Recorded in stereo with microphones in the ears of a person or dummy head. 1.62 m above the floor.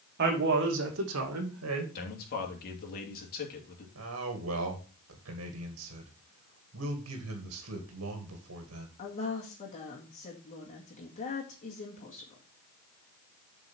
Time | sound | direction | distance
0.2 | a man speaking | 50° right (ahead or behind) | 2.5 m
1.9 | a man speaking | 50° left (ahead or behind) | 2.5 m
4.0 | a man speaking | 85° right | 2.0 m
9.0 | a woman speaking | 35° left (ahead or behind) | 2 m